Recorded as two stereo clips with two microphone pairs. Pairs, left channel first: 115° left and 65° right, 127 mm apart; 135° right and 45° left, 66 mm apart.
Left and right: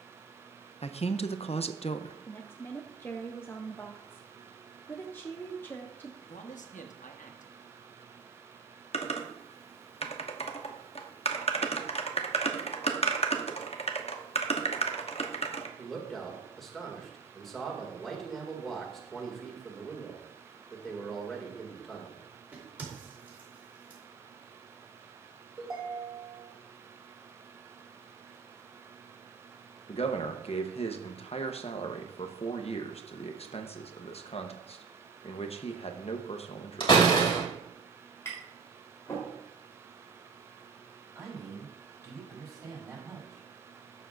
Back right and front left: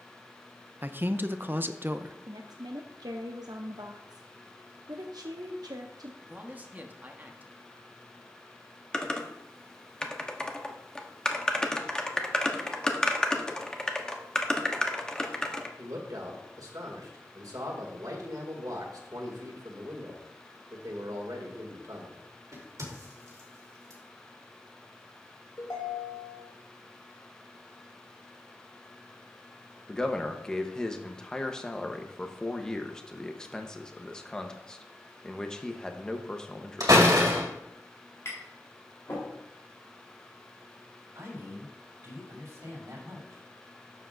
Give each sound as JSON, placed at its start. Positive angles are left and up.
{"t": 0.8, "sound": "a man speaking", "azimuth_deg": 95, "distance_m": 0.6}
{"t": 2.3, "sound": "a woman speaking", "azimuth_deg": 40, "distance_m": 0.6}
{"t": 6.2, "sound": "a man speaking", "azimuth_deg": 110, "distance_m": 1.1}
{"t": 8.9, "sound": "typing on a keyboard", "azimuth_deg": 150, "distance_m": 0.9}
{"t": 15.8, "sound": "a man speaking", "azimuth_deg": 25, "distance_m": 2.0}
{"t": 22.5, "sound": "a crack", "azimuth_deg": 10, "distance_m": 3.5}
{"t": 25.6, "sound": "a ringtone", "azimuth_deg": -155, "distance_m": 2.5}
{"t": 29.9, "sound": "a man speaking", "azimuth_deg": 145, "distance_m": 0.9}
{"t": 36.8, "sound": "a door slam", "azimuth_deg": 70, "distance_m": 2.0}
{"t": 38.2, "sound": "tapping", "azimuth_deg": 180, "distance_m": 3.5}
{"t": 41.1, "sound": "a man speaking", "azimuth_deg": 0, "distance_m": 5.0}